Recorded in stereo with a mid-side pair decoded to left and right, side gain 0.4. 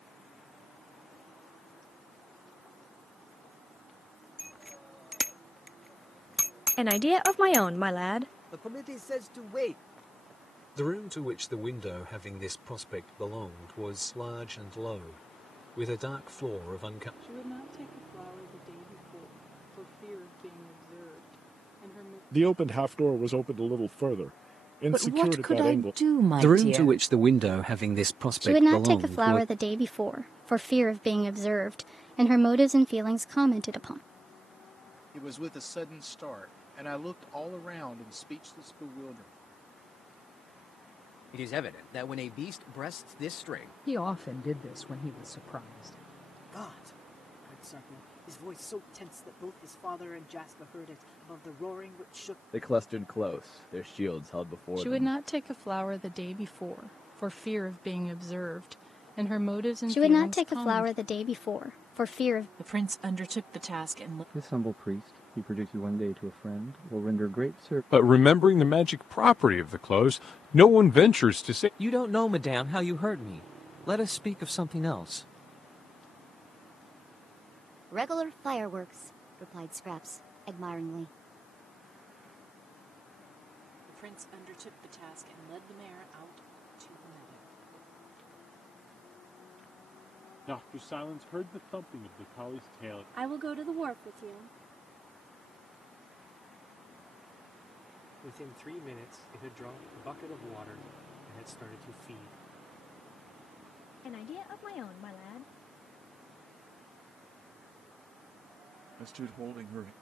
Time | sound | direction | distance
4.4 | a bicycle bell | straight ahead | ?
6.8 | a woman speaking | straight ahead | ?
8.5 | a man speaking | 5° left | ?
10.8 | a man speaking | straight ahead | ?
17.2 | a woman speaking | 5° right | ?
22.3 | a man speaking | 35° right | ?
24.9 | a woman speaking | 60° right | ?
26.4 | a man speaking | 55° right | ?
28.4 | a woman speaking | 25° right | ?
35.1 | a man speaking | straight ahead | ?
41.3 | a man speaking | 70° left | ?
43.9 | a woman speaking | 20° left | ?
46.5 | a man speaking | 20° left | ?
52.5 | a man speaking | 15° left | ?
54.8 | a woman speaking | 5° right | ?
59.9 | a woman speaking | 45° left | ?
62.6 | a woman speaking | 40° right | ?
64.3 | a man speaking | 20° right | ?
67.9 | a man speaking | 45° left | ?
71.8 | a man speaking | 5° left | ?
77.9 | a woman speaking | 40° right | ?
83.9 | a woman speaking | 55° right | ?
90.5 | a man speaking | 15° left | ?
93.1 | a woman speaking | 55° right | ?
98.2 | a man speaking | 10° left | ?
104.0 | a woman speaking | 65° left | ?
109.0 | a man speaking | 65° right | ?